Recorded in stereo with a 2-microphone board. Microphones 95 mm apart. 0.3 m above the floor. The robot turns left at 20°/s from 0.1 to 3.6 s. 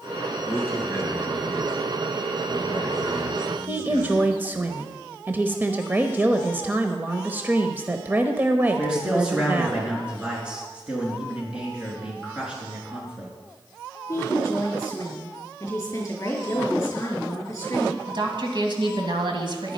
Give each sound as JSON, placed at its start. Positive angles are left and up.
{"t": 0.5, "sound": "a man speaking", "side_deg": -25, "distance_m": 4.5}
{"t": 3.7, "sound": "a woman speaking", "side_deg": -20, "distance_m": 0.9}
{"t": 8.8, "sound": "a man speaking", "side_deg": -10, "distance_m": 5.0}
{"t": 14.1, "sound": "a woman speaking", "side_deg": 30, "distance_m": 5.0}
{"t": 18.1, "sound": "a woman speaking", "side_deg": -55, "distance_m": 2.5}